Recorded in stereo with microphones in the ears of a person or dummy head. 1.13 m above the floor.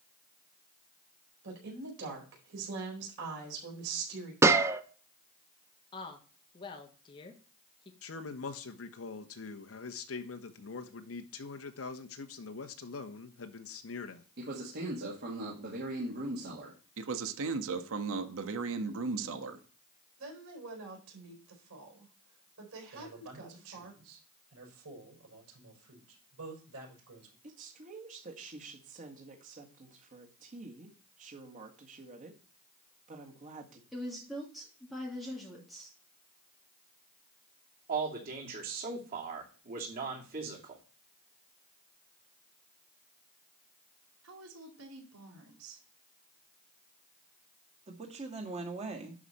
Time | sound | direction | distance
1.4 | a woman speaking | 70° right (ahead or behind) | 4.5 m
4.4 | a gunshot | 10° right (ahead or behind) | 0.6 m
5.9 | a woman speaking | 30° left (ahead or behind) | 1.3 m
8.0 | a man speaking | 75° left (ahead or behind) | 1.1 m
14.4 | a man speaking | 55° right (ahead or behind) | 1.9 m
17.0 | a man speaking | 75° right (ahead or behind) | 1.2 m
20.2 | a woman speaking | 75° right (ahead or behind) | 4 m
22.9 | a man speaking | 85° right | 5.5 m
27.4 | a woman speaking | 40° right (ahead or behind) | 1.7 m
33.9 | a woman speaking | centre (ahead or behind) | 2.5 m
37.9 | a man speaking | 50° right (ahead or behind) | 2.5 m
44.2 | a woman speaking | 80° right | 3.5 m
47.9 | a woman speaking | 35° right (ahead or behind) | 1.7 m